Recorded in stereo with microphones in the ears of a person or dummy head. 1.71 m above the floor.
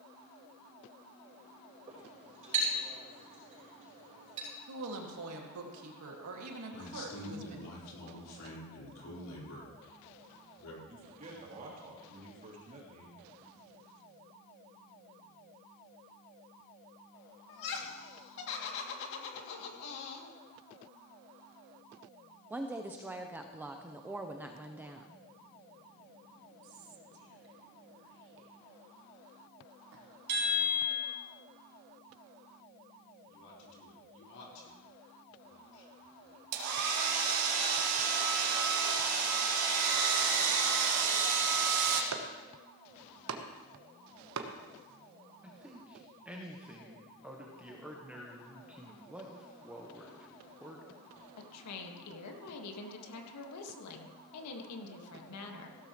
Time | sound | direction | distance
1.9 | a clink | 35° right (ahead or behind) | 6.5 m
4.7 | a woman speaking | 80° right | 2 m
6.7 | a man speaking | 75° left (ahead or behind) | 4 m
10.9 | a man speaking | 45° right (ahead or behind) | 3 m
17.5 | laughter | 65° left (ahead or behind) | 2.5 m
22.5 | a woman speaking | 10° right (ahead or behind) | 0.6 m
26.6 | whispering | 60° right (ahead or behind) | 1.3 m
30.3 | a chime | 50° right (ahead or behind) | 2.5 m
33.3 | a man speaking | 70° left (ahead or behind) | 4 m
36.5 | a hair dryer | 85° right | 2 m
42.1 | chopping | 85° right | 1.1 m
45.4 | a man speaking | 5° right (ahead or behind) | 1.2 m
51.4 | a woman speaking | 85° left | 1.7 m